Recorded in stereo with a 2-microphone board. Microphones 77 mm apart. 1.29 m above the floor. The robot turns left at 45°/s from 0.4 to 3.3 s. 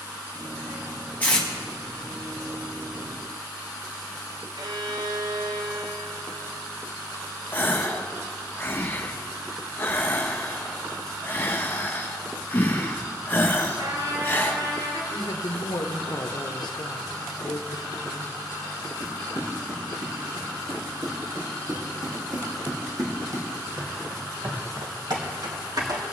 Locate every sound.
1.2 s tape being pulled: 20° left (ahead or behind), 2.0 m; by 1.5 s 10° left (ahead or behind), 2.0 m
4.6 s a violin: 60° right (ahead or behind), 0.8 m
7.5 s a gasp: 25° left (ahead or behind), 0.9 m
13.8 s a trumpet: 70° right (ahead or behind), 5.5 m
15.1 s a woman speaking: 60° left (ahead or behind), 0.9 m
19.0 s running footsteps: 75° right (ahead or behind), 5.5 m; by 23.5 s 40° right (ahead or behind), 3 m
23.8 s running footsteps: 40° right (ahead or behind), 1.6 m; by 26.0 s 60° right (ahead or behind), 3 m